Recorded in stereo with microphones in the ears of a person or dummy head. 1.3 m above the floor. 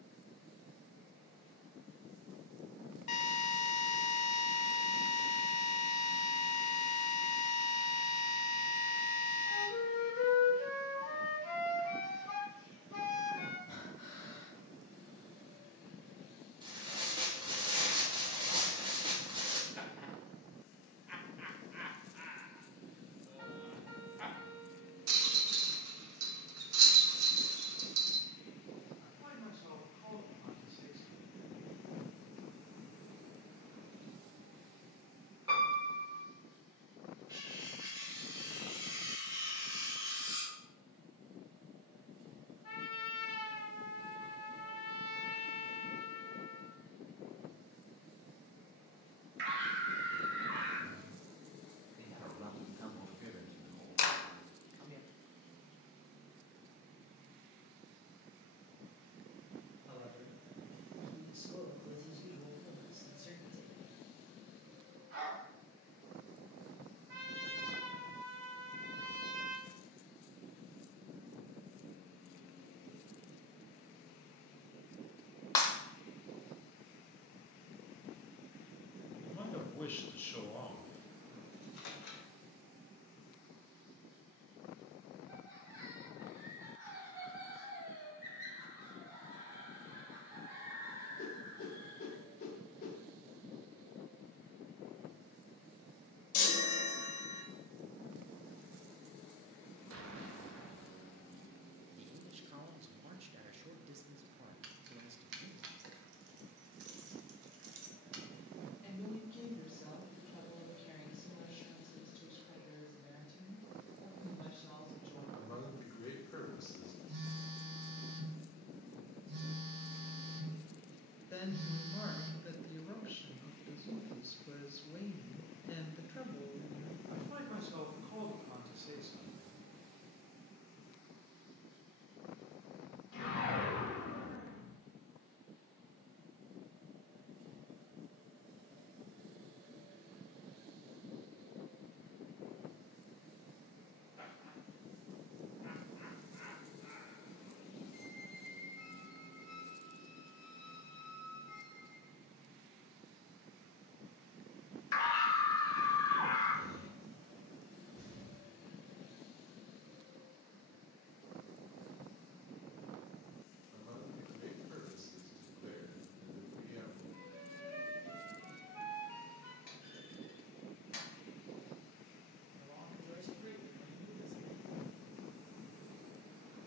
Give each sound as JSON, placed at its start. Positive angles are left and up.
{"t": 3.1, "sound": "a drill", "side_deg": 40, "distance_m": 0.5}
{"t": 9.5, "sound": "a flute", "side_deg": 70, "distance_m": 1.1}
{"t": 13.7, "sound": "breathing", "side_deg": 25, "distance_m": 1.1}
{"t": 16.6, "sound": "tearing paper", "side_deg": -20, "distance_m": 0.7}
{"t": 19.8, "sound": "laughter", "side_deg": 0, "distance_m": 0.5}
{"t": 23.4, "sound": "a piano", "side_deg": -5, "distance_m": 1.8}
{"t": 25.1, "sound": "a rattle", "side_deg": -85, "distance_m": 0.7}
{"t": 29.0, "sound": "a man speaking", "side_deg": -20, "distance_m": 2.0}
{"t": 35.5, "sound": "a piano", "side_deg": -20, "distance_m": 1.8}
{"t": 37.3, "sound": "cutlery clinking", "side_deg": -15, "distance_m": 0.7}
{"t": 42.6, "sound": "a trumpet", "side_deg": 40, "distance_m": 1.2}
{"t": 49.4, "sound": "a scream", "side_deg": -55, "distance_m": 1.0}
{"t": 52.0, "sound": "a man speaking", "side_deg": -10, "distance_m": 0.9}
{"t": 54.0, "sound": "a clap", "side_deg": 55, "distance_m": 1.1}
{"t": 59.9, "sound": "a man speaking", "side_deg": 5, "distance_m": 1.5}
{"t": 65.1, "sound": "a dog barking", "side_deg": -60, "distance_m": 1.4}
{"t": 67.1, "sound": "a trumpet", "side_deg": -65, "distance_m": 1.0}
{"t": 75.5, "sound": "breaking glass", "side_deg": 20, "distance_m": 0.8}
{"t": 79.2, "sound": "a man speaking", "side_deg": 10, "distance_m": 0.8}
{"t": 81.5, "sound": "a microwave", "side_deg": 65, "distance_m": 0.8}
{"t": 85.3, "sound": "laughter", "side_deg": -10, "distance_m": 2.5}
{"t": 91.2, "sound": "a whoosh", "side_deg": 40, "distance_m": 0.6}
{"t": 96.3, "sound": "a chime", "side_deg": 75, "distance_m": 0.9}
{"t": 99.9, "sound": "an explosion", "side_deg": -70, "distance_m": 0.6}
{"t": 101.9, "sound": "a man speaking", "side_deg": -35, "distance_m": 0.6}
{"t": 104.6, "sound": "keys jangling", "side_deg": -70, "distance_m": 0.5}
{"t": 108.8, "sound": "a woman speaking", "side_deg": 15, "distance_m": 1.7}
{"t": 115.3, "sound": "a man speaking", "side_deg": 25, "distance_m": 0.8}
{"t": 117.1, "sound": "a phone buzzing", "side_deg": -50, "distance_m": 0.7}
{"t": 121.3, "sound": "a woman speaking", "side_deg": 10, "distance_m": 0.7}
{"t": 127.1, "sound": "a man speaking", "side_deg": -30, "distance_m": 0.5}
{"t": 133.1, "sound": "a whoosh", "side_deg": 50, "distance_m": 0.9}
{"t": 144.2, "sound": "laughter", "side_deg": -15, "distance_m": 2.0}
{"t": 147.9, "sound": "a squeak", "side_deg": 10, "distance_m": 2.0}
{"t": 154.9, "sound": "a scream", "side_deg": 20, "distance_m": 0.7}
{"t": 157.9, "sound": "a thud", "side_deg": -35, "distance_m": 1.5}
{"t": 163.7, "sound": "a man speaking", "side_deg": -70, "distance_m": 1.5}
{"t": 167.1, "sound": "a flute", "side_deg": -20, "distance_m": 1.0}
{"t": 169.7, "sound": "a clunk", "side_deg": 50, "distance_m": 1.3}
{"t": 172.5, "sound": "a man speaking", "side_deg": -45, "distance_m": 1.5}